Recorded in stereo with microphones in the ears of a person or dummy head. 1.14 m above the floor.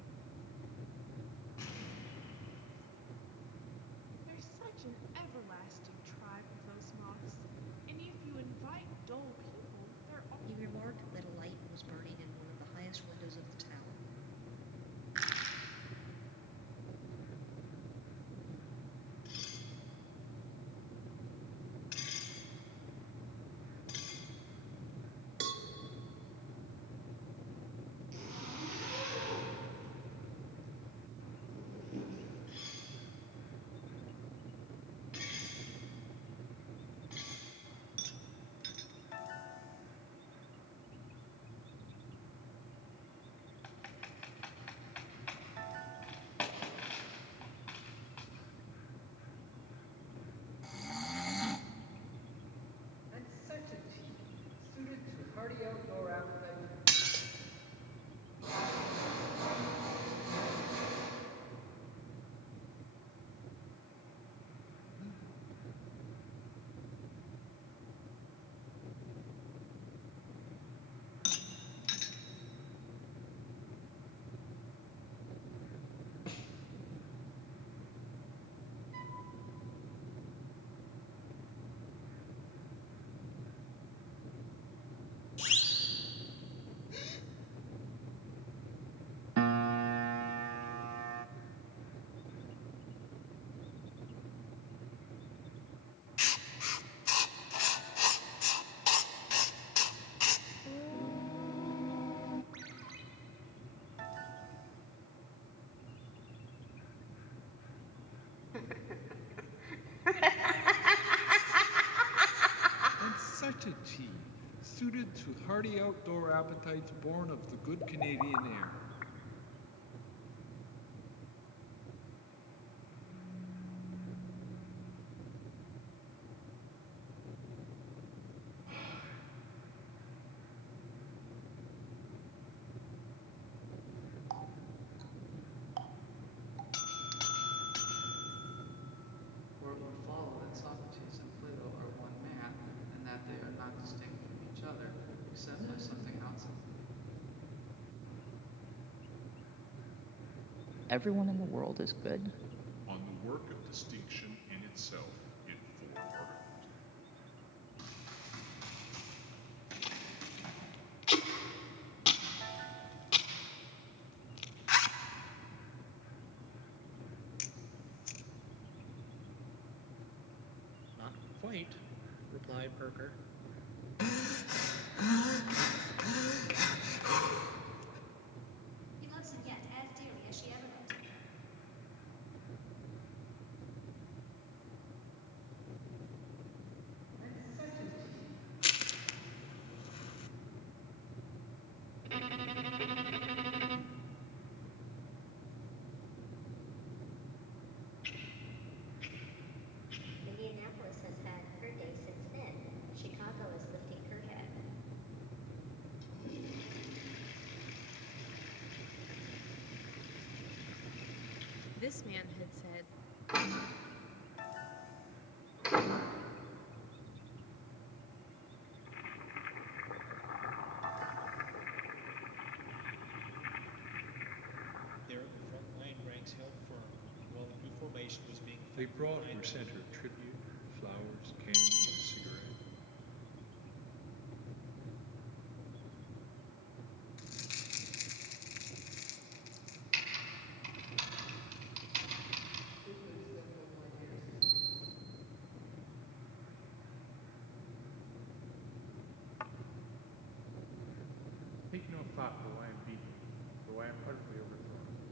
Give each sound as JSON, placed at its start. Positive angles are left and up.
{"t": 1.6, "sound": "an explosion", "side_deg": 20, "distance_m": 7.5}
{"t": 4.3, "sound": "a woman speaking", "side_deg": -80, "distance_m": 1.4}
{"t": 10.5, "sound": "a woman speaking", "side_deg": -55, "distance_m": 1.8}
{"t": 15.2, "sound": "crushing", "side_deg": -70, "distance_m": 3.5}
{"t": 19.2, "sound": "dishes clattering", "side_deg": 75, "distance_m": 2.5}
{"t": 25.4, "sound": "a cowbell", "side_deg": -60, "distance_m": 1.7}
{"t": 28.1, "sound": "a zipper", "side_deg": -40, "distance_m": 8.5}
{"t": 32.5, "sound": "dishes clattering", "side_deg": -5, "distance_m": 7.0}
{"t": 38.0, "sound": "a rattle", "side_deg": -50, "distance_m": 0.9}
{"t": 43.6, "sound": "typing on a keyboard", "side_deg": 10, "distance_m": 3.0}
{"t": 50.6, "sound": "snoring", "side_deg": 0, "distance_m": 0.7}
{"t": 53.1, "sound": "a man speaking", "side_deg": -15, "distance_m": 5.0}
{"t": 56.9, "sound": "dishes clattering", "side_deg": -55, "distance_m": 0.8}
{"t": 58.4, "sound": "sawing", "side_deg": -70, "distance_m": 9.5}
{"t": 64.9, "sound": "breathing", "side_deg": 35, "distance_m": 5.5}
{"t": 71.2, "sound": "a rattle", "side_deg": 75, "distance_m": 1.5}
{"t": 76.3, "sound": "a snare drum", "side_deg": 25, "distance_m": 1.8}
{"t": 78.9, "sound": "a flute", "side_deg": -45, "distance_m": 1.4}
{"t": 85.4, "sound": "a siren", "side_deg": 35, "distance_m": 2.0}
{"t": 86.9, "sound": "a gasp", "side_deg": 30, "distance_m": 0.7}
{"t": 89.4, "sound": "a piano", "side_deg": -85, "distance_m": 0.6}
{"t": 96.2, "sound": "writing", "side_deg": 85, "distance_m": 0.8}
{"t": 100.7, "sound": "singing", "side_deg": 20, "distance_m": 0.8}
{"t": 102.5, "sound": "a ringtone", "side_deg": -65, "distance_m": 2.0}
{"t": 108.5, "sound": "laughter", "side_deg": -5, "distance_m": 2.5}
{"t": 113.0, "sound": "a man speaking", "side_deg": 60, "distance_m": 1.1}
{"t": 117.8, "sound": "a pop", "side_deg": 45, "distance_m": 1.2}
{"t": 123.0, "sound": "a pop", "side_deg": 10, "distance_m": 4.5}
{"t": 128.7, "sound": "whispering", "side_deg": -45, "distance_m": 2.5}
{"t": 134.3, "sound": "a running tap", "side_deg": -60, "distance_m": 0.7}
{"t": 136.7, "sound": "a buzzer", "side_deg": 25, "distance_m": 2.5}
{"t": 139.6, "sound": "a man speaking", "side_deg": -80, "distance_m": 3.5}
{"t": 145.5, "sound": "breathing", "side_deg": -80, "distance_m": 9.5}
{"t": 150.9, "sound": "a woman speaking", "side_deg": -10, "distance_m": 0.6}
{"t": 152.9, "sound": "a man speaking", "side_deg": -70, "distance_m": 1.8}
{"t": 157.8, "sound": "running footsteps", "side_deg": -75, "distance_m": 8.5}
{"t": 159.8, "sound": "tape being pulled", "side_deg": 35, "distance_m": 1.6}
{"t": 164.7, "sound": "a zipper", "side_deg": 65, "distance_m": 0.7}
{"t": 167.4, "sound": "a camera shutter", "side_deg": 40, "distance_m": 0.6}
{"t": 171.0, "sound": "a man speaking", "side_deg": -55, "distance_m": 0.9}
{"t": 174.0, "sound": "breathing", "side_deg": 80, "distance_m": 1.6}
{"t": 179.0, "sound": "a woman speaking", "side_deg": -85, "distance_m": 4.0}
{"t": 180.9, "sound": "a snare drum", "side_deg": 70, "distance_m": 2.5}
{"t": 187.2, "sound": "a man speaking", "side_deg": -65, "distance_m": 5.0}
{"t": 188.6, "sound": "crushing", "side_deg": 25, "distance_m": 1.0}
{"t": 192.1, "sound": "a violin", "side_deg": -30, "distance_m": 0.5}
{"t": 198.0, "sound": "a whoosh", "side_deg": 5, "distance_m": 8.0}
{"t": 200.2, "sound": "a woman speaking", "side_deg": -40, "distance_m": 3.0}
{"t": 206.0, "sound": "a toilet flushing", "side_deg": 60, "distance_m": 5.5}
{"t": 211.8, "sound": "a woman speaking", "side_deg": 55, "distance_m": 0.6}
{"t": 213.3, "sound": "a door slam", "side_deg": 0, "distance_m": 3.0}
{"t": 218.9, "sound": "boiling", "side_deg": 65, "distance_m": 1.3}
{"t": 225.1, "sound": "a man speaking", "side_deg": -40, "distance_m": 1.8}
{"t": 228.8, "sound": "a man speaking", "side_deg": -60, "distance_m": 1.4}
{"t": 231.5, "sound": "an alarm", "side_deg": 80, "distance_m": 1.5}
{"t": 237.2, "sound": "crumpling", "side_deg": 65, "distance_m": 1.9}
{"t": 239.9, "sound": "typing on a keyboard", "side_deg": -40, "distance_m": 3.5}
{"t": 242.8, "sound": "a woman speaking", "side_deg": -20, "distance_m": 5.0}
{"t": 244.4, "sound": "a bell", "side_deg": -70, "distance_m": 0.5}
{"t": 249.4, "sound": "a thud", "side_deg": 20, "distance_m": 1.0}
{"t": 251.7, "sound": "a man speaking", "side_deg": -60, "distance_m": 1.1}